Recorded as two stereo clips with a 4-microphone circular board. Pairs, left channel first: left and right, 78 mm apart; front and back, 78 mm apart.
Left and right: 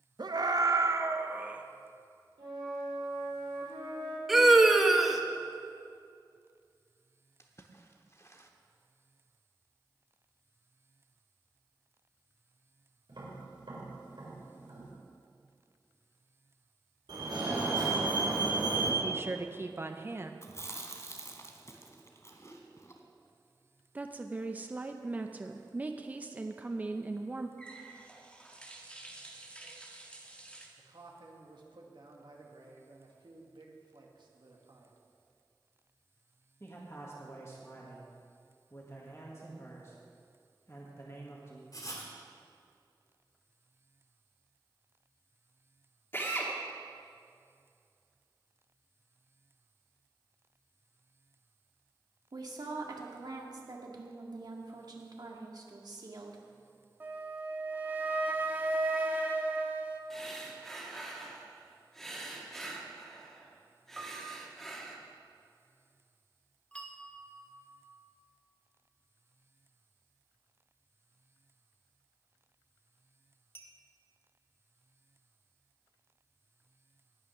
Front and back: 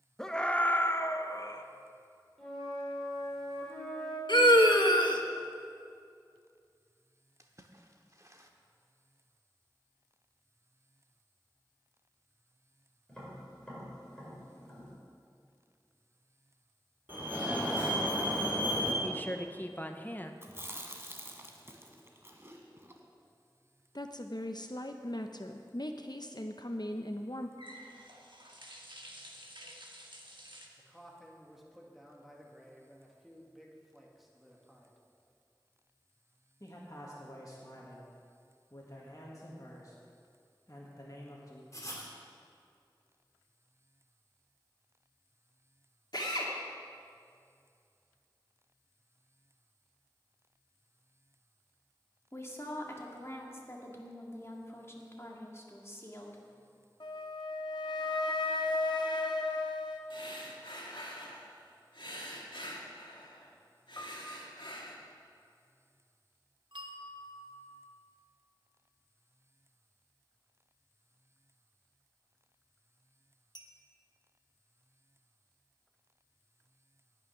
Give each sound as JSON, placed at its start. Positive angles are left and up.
{"t": 0.2, "sound": "a scream", "azimuth_deg": -85, "distance_m": 0.9}
{"t": 2.4, "sound": "a flute", "azimuth_deg": -85, "distance_m": 3.0}
{"t": 4.3, "sound": "a scream", "azimuth_deg": -5, "distance_m": 1.3}
{"t": 7.4, "sound": "a splash", "azimuth_deg": 135, "distance_m": 0.9}
{"t": 13.1, "sound": "tapping", "azimuth_deg": -80, "distance_m": 4.5}
{"t": 17.1, "sound": "a fire alarm", "azimuth_deg": -115, "distance_m": 4.0}
{"t": 19.0, "sound": "a woman speaking", "azimuth_deg": -50, "distance_m": 0.7}
{"t": 20.4, "sound": "chewing", "azimuth_deg": 130, "distance_m": 1.3}
{"t": 23.9, "sound": "a woman speaking", "azimuth_deg": -20, "distance_m": 0.6}
{"t": 27.6, "sound": "a running tap", "azimuth_deg": 165, "distance_m": 1.3}
{"t": 30.8, "sound": "a man speaking", "azimuth_deg": -95, "distance_m": 1.8}
{"t": 36.6, "sound": "a man speaking", "azimuth_deg": 40, "distance_m": 1.6}
{"t": 41.7, "sound": "writing", "azimuth_deg": 50, "distance_m": 2.5}
{"t": 46.1, "sound": "a drill", "azimuth_deg": 30, "distance_m": 1.8}
{"t": 52.3, "sound": "a woman speaking", "azimuth_deg": -55, "distance_m": 1.7}
{"t": 57.0, "sound": "a flute", "azimuth_deg": -25, "distance_m": 1.0}
{"t": 60.1, "sound": "breathing", "azimuth_deg": 5, "distance_m": 1.8}
{"t": 64.0, "sound": "a piano", "azimuth_deg": -15, "distance_m": 1.0}
{"t": 66.7, "sound": "a bell", "azimuth_deg": 165, "distance_m": 1.0}
{"t": 73.5, "sound": "a clink", "azimuth_deg": 30, "distance_m": 1.1}